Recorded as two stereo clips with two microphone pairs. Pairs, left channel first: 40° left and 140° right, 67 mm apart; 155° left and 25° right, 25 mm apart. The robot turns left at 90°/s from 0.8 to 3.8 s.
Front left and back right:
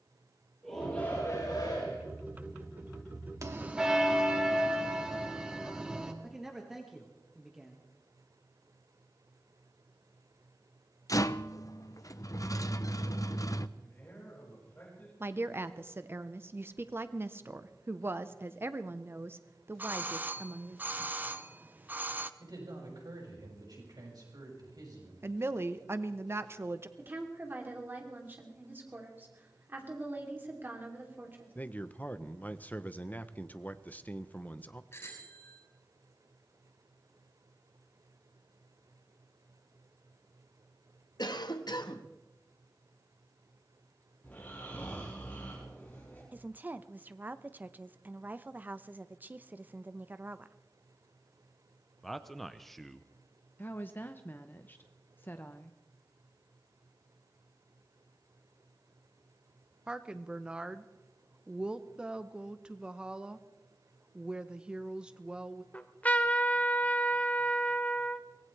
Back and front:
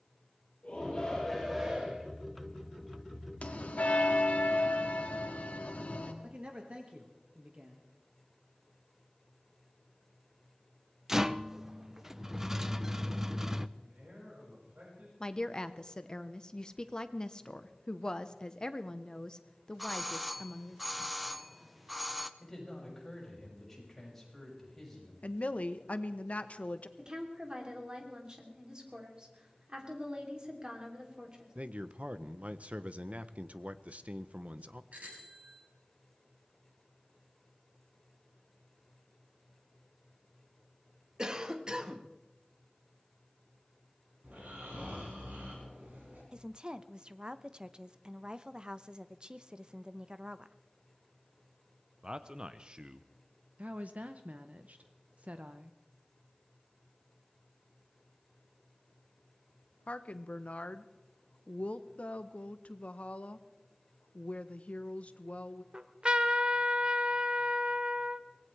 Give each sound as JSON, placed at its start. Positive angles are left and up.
{"t": 0.6, "sound": "a shout", "azimuth_deg": 125, "distance_m": 4.5}
{"t": 3.4, "sound": "a bell", "azimuth_deg": 180, "distance_m": 1.7}
{"t": 6.2, "sound": "a man speaking", "azimuth_deg": -55, "distance_m": 1.6}
{"t": 11.1, "sound": "a rattle", "azimuth_deg": 45, "distance_m": 0.5}
{"t": 13.8, "sound": "a man speaking", "azimuth_deg": -20, "distance_m": 6.0}
{"t": 15.2, "sound": "a woman speaking", "azimuth_deg": -165, "distance_m": 0.8}
{"t": 19.8, "sound": "a doorbell", "azimuth_deg": -110, "distance_m": 0.6}
{"t": 22.4, "sound": "a man speaking", "azimuth_deg": -125, "distance_m": 6.0}
{"t": 25.2, "sound": "a woman speaking", "azimuth_deg": 170, "distance_m": 0.9}
{"t": 27.0, "sound": "a woman speaking", "azimuth_deg": -80, "distance_m": 3.0}
{"t": 31.6, "sound": "a man speaking", "azimuth_deg": -25, "distance_m": 0.7}
{"t": 34.9, "sound": "a bicycle bell", "azimuth_deg": -10, "distance_m": 9.0}
{"t": 41.2, "sound": "a cough", "azimuth_deg": 35, "distance_m": 1.1}
{"t": 44.2, "sound": "snoring", "azimuth_deg": -25, "distance_m": 8.5}
{"t": 46.3, "sound": "a woman speaking", "azimuth_deg": -75, "distance_m": 0.6}
{"t": 52.0, "sound": "a man speaking", "azimuth_deg": -50, "distance_m": 0.6}
{"t": 53.6, "sound": "a woman speaking", "azimuth_deg": -20, "distance_m": 0.7}
{"t": 59.9, "sound": "a woman speaking", "azimuth_deg": 145, "distance_m": 0.8}
{"t": 65.7, "sound": "a trumpet", "azimuth_deg": -20, "distance_m": 1.0}